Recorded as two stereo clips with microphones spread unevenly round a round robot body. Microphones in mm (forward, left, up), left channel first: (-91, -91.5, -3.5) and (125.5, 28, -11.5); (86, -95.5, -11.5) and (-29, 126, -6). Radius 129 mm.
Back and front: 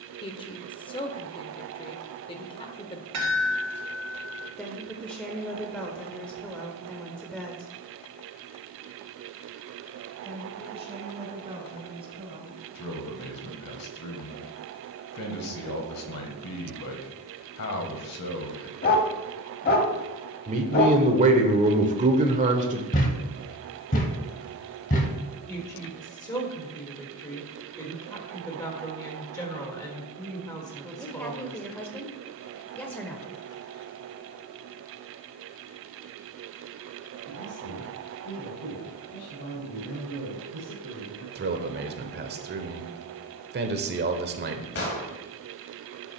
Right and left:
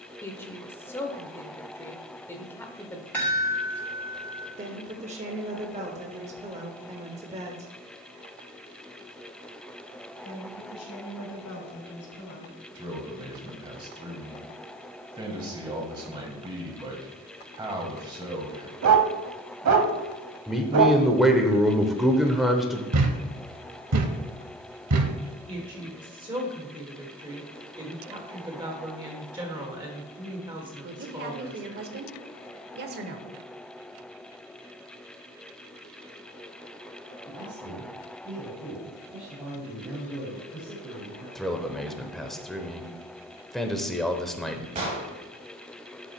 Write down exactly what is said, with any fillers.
He achieved so complete a victory that he captured the. Then he put the chamois leather belt under his pillow and went to bed. Then he put the chamois leather belt under his pillow. Thrill of amazement passed through me. Fain to see all this might be, but how, if so? Meet me in the waiting room of Guggenheim's. He achieved so complete a victory that he captured the Babylonian general and three thousand of his followers. Was he captain for your husband? Yes or no? Thrill of amazement passed through me. Fain to see all this might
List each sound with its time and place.
0.2 s a woman speaking: 120° right, 0.8 m
3.1 s a chime: 20° left, 4 m
4.6 s a woman speaking: 125° left, 0.8 m
10.2 s a woman speaking: 40° right, 4.5 m
12.8 s a man speaking: 170° right, 1.6 m
18.8 s a dog barking: 150° left, 0.9 m
20.5 s a man speaking: 30° left, 0.9 m
22.9 s a thud: 145° left, 0.9 m
25.5 s a woman speaking: 155° left, 1.4 m
30.8 s a woman speaking: 125° left, 1.0 m
37.2 s a man speaking: 160° right, 2.5 m
41.4 s a man speaking: 25° left, 1.0 m
44.8 s an explosion: straight behind, 3 m